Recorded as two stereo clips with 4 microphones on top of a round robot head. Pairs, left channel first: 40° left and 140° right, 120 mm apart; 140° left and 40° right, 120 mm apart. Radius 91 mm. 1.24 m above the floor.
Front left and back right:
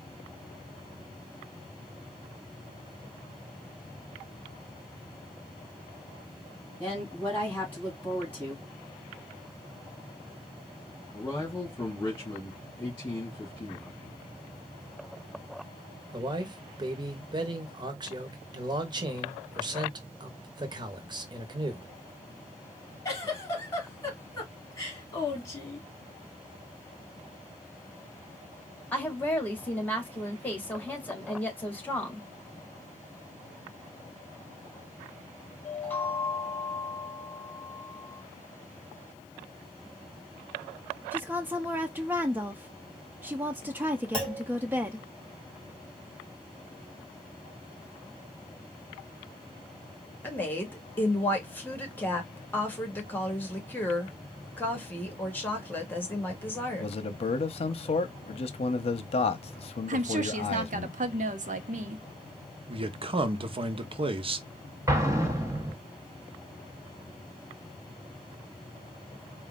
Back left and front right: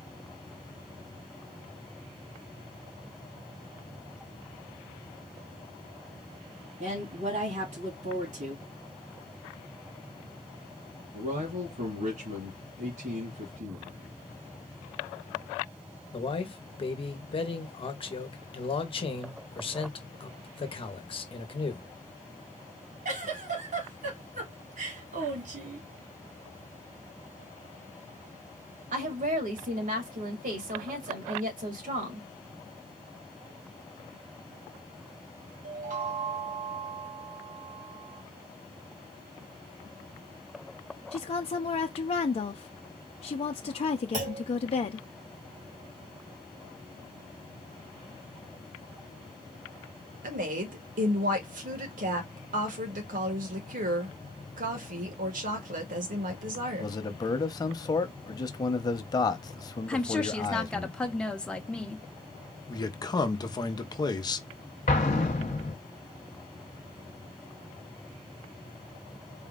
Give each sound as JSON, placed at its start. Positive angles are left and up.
{"t": 6.8, "sound": "a woman speaking", "azimuth_deg": -35, "distance_m": 2.5}
{"t": 11.1, "sound": "a man speaking", "azimuth_deg": -30, "distance_m": 2.5}
{"t": 16.1, "sound": "a man speaking", "azimuth_deg": 170, "distance_m": 1.0}
{"t": 23.1, "sound": "a giggle", "azimuth_deg": -30, "distance_m": 2.0}
{"t": 28.9, "sound": "a woman speaking", "azimuth_deg": -40, "distance_m": 2.0}
{"t": 35.6, "sound": "a chime", "azimuth_deg": -35, "distance_m": 1.7}
{"t": 41.1, "sound": "a woman speaking", "azimuth_deg": 150, "distance_m": 0.6}
{"t": 44.1, "sound": "a clunk", "azimuth_deg": -45, "distance_m": 2.5}
{"t": 50.2, "sound": "a woman speaking", "azimuth_deg": -35, "distance_m": 1.6}
{"t": 56.8, "sound": "a man speaking", "azimuth_deg": 80, "distance_m": 0.8}
{"t": 59.9, "sound": "a woman speaking", "azimuth_deg": -140, "distance_m": 1.0}
{"t": 62.7, "sound": "a man speaking", "azimuth_deg": -175, "distance_m": 0.9}
{"t": 64.9, "sound": "an explosion", "azimuth_deg": 155, "distance_m": 0.6}